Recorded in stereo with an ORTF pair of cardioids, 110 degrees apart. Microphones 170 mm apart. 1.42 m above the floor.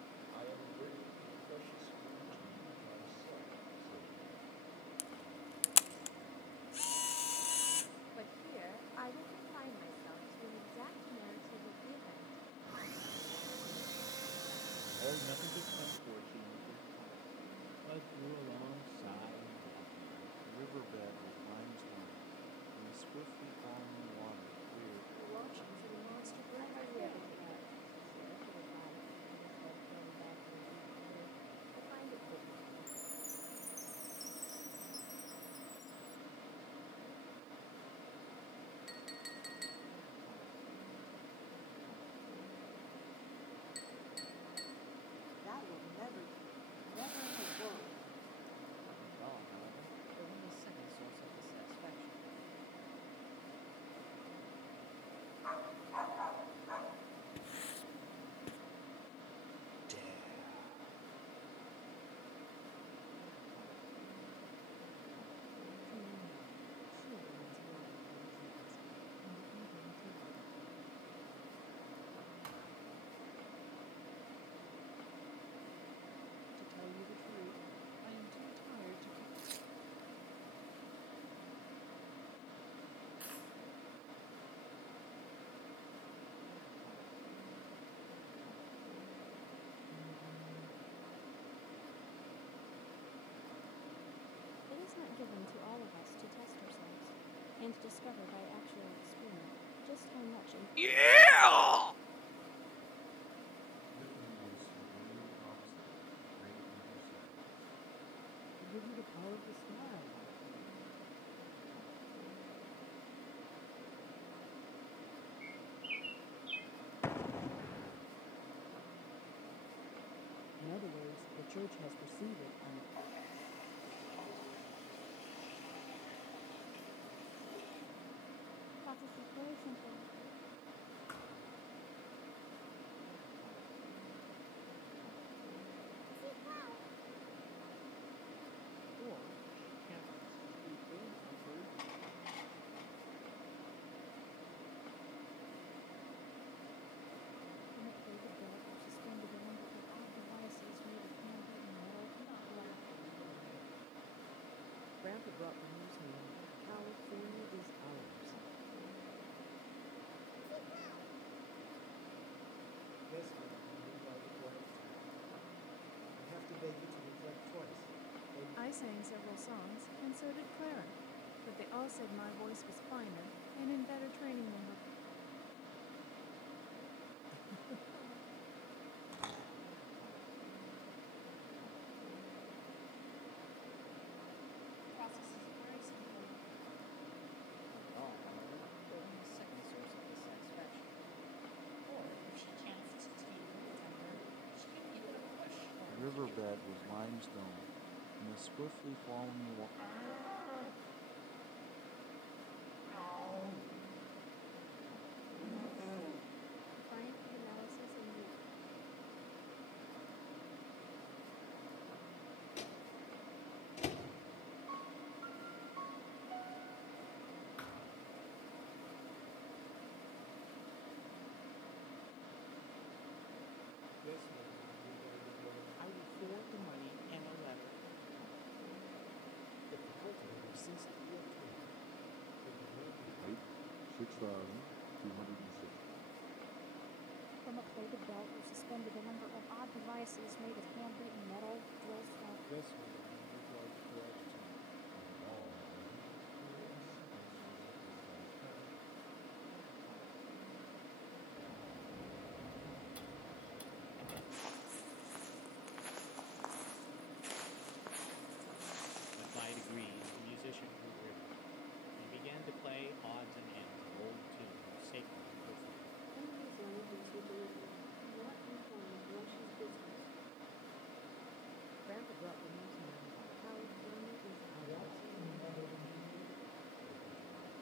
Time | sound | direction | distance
0.3 | a man speaking | 45° right | 7.5 m
5.0 | a camera shutter | 35° left | 1.1 m
8.2 | a woman speaking | 15° left | 2.0 m
12.7 | sawing | 20° right | 0.7 m
15.0 | a man speaking | 65° right | 1.4 m
20.4 | a man speaking | 55° right | 0.8 m
25.1 | a woman speaking | 55° right | 4 m
26.6 | a woman speaking | 65° right | 1.3 m
32.9 | a chime | straight ahead | 1.2 m
38.9 | a clink | straight ahead | 7.5 m
45.4 | a woman speaking | 15° left | 4 m
47.0 | a hiss | 10° right | 1.2 m
49.0 | a man speaking | 55° right | 1.6 m
55.4 | a dog barking | 5° left | 7 m
57.4 | writing | 35° left | 0.6 m
59.9 | whispering | 40° right | 5.5 m
65.9 | a woman speaking | 15° right | 1.8 m
72.4 | a thud | 55° right | 6.5 m
76.6 | a woman speaking | 70° right | 1.4 m
79.3 | tearing paper | 65° right | 1.1 m
83.2 | a dropped coin | 10° right | 8 m
89.9 | a phone buzzing | 5° left | 2 m
94.7 | a woman speaking | 40° left | 0.6 m
100.8 | a shout | 5° left | 0.5 m
103.9 | a man speaking | 10° right | 10 m
108.6 | a man speaking | 45° left | 1.5 m
115.4 | a bird | 5° right | 1.3 m
117.0 | an explosion | 15° left | 0.6 m
120.6 | a woman speaking | 50° left | 1.0 m
122.9 | a running tap | 40° left | 2.5 m
128.7 | a woman speaking | 35° left | 2.0 m
131.1 | a thud | 15° left | 8 m
136.2 | a child speaking | 10° right | 0.7 m
139.0 | a woman speaking | 10° right | 2 m
141.8 | dishes clattering | 55° left | 8.5 m
147.8 | a woman speaking | 70° left | 1.3 m
152.2 | a woman speaking | 45° left | 6.5 m
155.0 | a woman speaking | 40° right | 0.5 m
160.4 | a child speaking | 45° left | 2.5 m
163.1 | a man speaking | 20° right | 5 m
168.6 | a woman speaking | 65° left | 1.0 m
177.3 | a giggle | 15° left | 1.1 m
179.1 | a door slam | 15° right | 8.5 m
184.8 | a woman speaking | 45° left | 8.5 m
187.7 | a man speaking | 50° left | 2.5 m
191.9 | a woman speaking | 65° right | 7.5 m
195.9 | a man speaking | 30° right | 0.8 m
199.8 | a shout | straight ahead | 3 m
206.8 | a woman speaking | 60° left | 2.5 m
212.6 | a microwave | 45° left | 3.5 m
214.7 | a piano | 30° right | 1.9 m
217.6 | a thud | 10° left | 9 m
224.0 | a man speaking | 50° right | 4.5 m
225.8 | a woman speaking | 40° left | 1.2 m
229.7 | a man speaking | 50° left | 4.5 m
233.2 | a man speaking | 45° right | 1.8 m
237.5 | a woman speaking | 15° right | 0.7 m
242.5 | a man speaking | 30° left | 0.9 m
244.9 | a man speaking | 40° right | 7.5 m
251.4 | a sliding door | 10° right | 4 m
254.3 | footsteps | straight ahead | 6.5 m
259.2 | a man speaking | 50° left | 1.8 m
266.1 | a woman speaking | 10° right | 5.5 m
271.9 | a woman speaking | straight ahead | 1.1 m
274.6 | a man speaking | 50° left | 7 m